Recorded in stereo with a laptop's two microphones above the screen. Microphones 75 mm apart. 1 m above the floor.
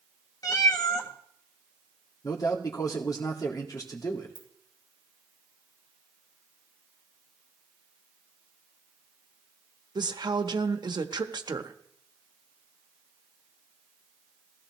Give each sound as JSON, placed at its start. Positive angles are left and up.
{"t": 0.4, "sound": "a cat meowing", "side_deg": 55, "distance_m": 1.7}
{"t": 2.2, "sound": "a man speaking", "side_deg": 55, "distance_m": 2.0}
{"t": 4.3, "sound": "a ringtone", "side_deg": -55, "distance_m": 4.5}
{"t": 9.9, "sound": "a woman speaking", "side_deg": -70, "distance_m": 1.2}